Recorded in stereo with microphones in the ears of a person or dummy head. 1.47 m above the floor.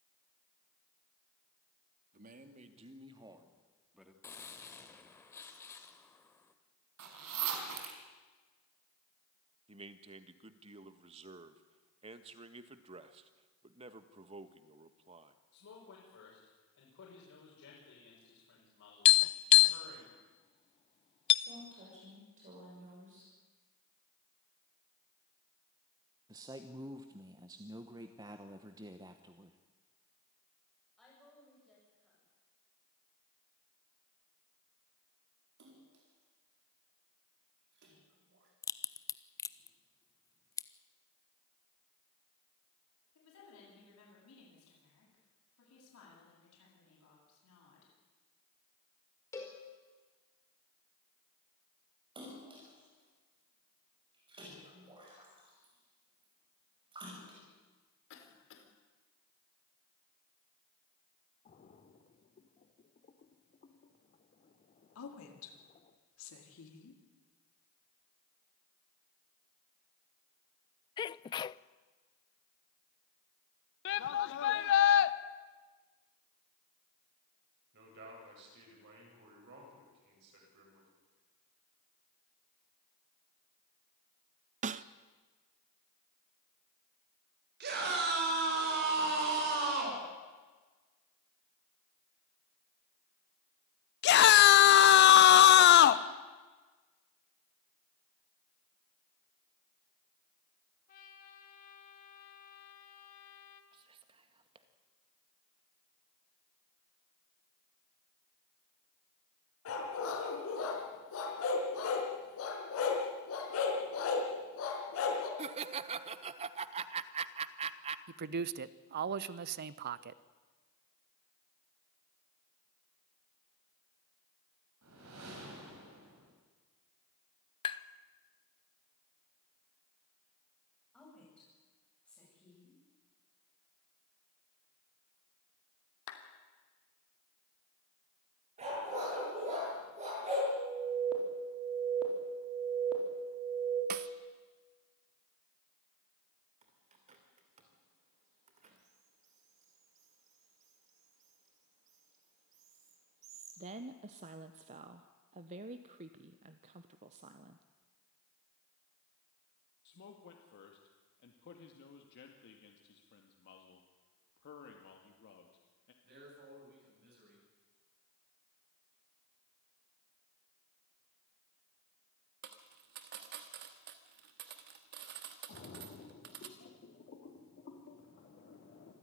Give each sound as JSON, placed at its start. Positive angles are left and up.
{"t": 2.1, "sound": "a man speaking", "side_deg": -50, "distance_m": 2.5}
{"t": 4.2, "sound": "a gunshot", "side_deg": 10, "distance_m": 2.0}
{"t": 7.0, "sound": "a zipper", "side_deg": -75, "distance_m": 4.0}
{"t": 9.7, "sound": "a man speaking", "side_deg": -35, "distance_m": 1.5}
{"t": 15.5, "sound": "a man speaking", "side_deg": 75, "distance_m": 7.0}
{"t": 19.1, "sound": "tapping", "side_deg": 30, "distance_m": 0.6}
{"t": 21.4, "sound": "a woman speaking", "side_deg": -35, "distance_m": 6.5}
{"t": 26.3, "sound": "a man speaking", "side_deg": -25, "distance_m": 1.1}
{"t": 31.0, "sound": "a woman speaking", "side_deg": 5, "distance_m": 8.5}
{"t": 35.6, "sound": "a splash", "side_deg": -55, "distance_m": 4.0}
{"t": 38.6, "sound": "a crack", "side_deg": 20, "distance_m": 0.5}
{"t": 43.1, "sound": "a woman speaking", "side_deg": 80, "distance_m": 9.5}
{"t": 49.3, "sound": "a cowbell", "side_deg": 15, "distance_m": 4.5}
{"t": 52.1, "sound": "a splash", "side_deg": -25, "distance_m": 6.0}
{"t": 58.1, "sound": "a cough", "side_deg": 70, "distance_m": 4.5}
{"t": 61.5, "sound": "a splash", "side_deg": 35, "distance_m": 1.9}
{"t": 65.0, "sound": "a woman speaking", "side_deg": 75, "distance_m": 4.0}
{"t": 71.0, "sound": "a sneeze", "side_deg": 20, "distance_m": 0.6}
{"t": 73.8, "sound": "a shout", "side_deg": 65, "distance_m": 1.4}
{"t": 77.7, "sound": "a man speaking", "side_deg": -65, "distance_m": 9.0}
{"t": 84.6, "sound": "a snare drum", "side_deg": -35, "distance_m": 0.6}
{"t": 87.6, "sound": "a scream", "side_deg": -50, "distance_m": 5.5}
{"t": 94.0, "sound": "a scream", "side_deg": 55, "distance_m": 0.9}
{"t": 100.9, "sound": "a trumpet", "side_deg": 45, "distance_m": 2.5}
{"t": 103.7, "sound": "whispering", "side_deg": -30, "distance_m": 1.9}
{"t": 109.7, "sound": "a dog barking", "side_deg": 70, "distance_m": 4.5}
{"t": 115.4, "sound": "laughter", "side_deg": -35, "distance_m": 1.3}
{"t": 118.1, "sound": "a man speaking", "side_deg": -50, "distance_m": 0.8}
{"t": 124.8, "sound": "a whoosh", "side_deg": -85, "distance_m": 6.5}
{"t": 127.6, "sound": "tapping", "side_deg": 25, "distance_m": 0.9}
{"t": 130.9, "sound": "a woman speaking", "side_deg": 5, "distance_m": 9.0}
{"t": 136.1, "sound": "a clap", "side_deg": 70, "distance_m": 3.0}
{"t": 138.6, "sound": "a dog barking", "side_deg": -35, "distance_m": 9.5}
{"t": 140.5, "sound": "an alarm", "side_deg": 0, "distance_m": 4.0}
{"t": 143.9, "sound": "a snare drum", "side_deg": -45, "distance_m": 0.8}
{"t": 146.6, "sound": "a bird", "side_deg": -35, "distance_m": 2.5}
{"t": 153.6, "sound": "a woman speaking", "side_deg": -40, "distance_m": 1.0}
{"t": 159.8, "sound": "a man speaking", "side_deg": 55, "distance_m": 2.0}
{"t": 166.0, "sound": "a man speaking", "side_deg": -50, "distance_m": 9.5}
{"t": 172.4, "sound": "a dropped coin", "side_deg": -40, "distance_m": 1.1}
{"t": 175.5, "sound": "a splash", "side_deg": 55, "distance_m": 3.5}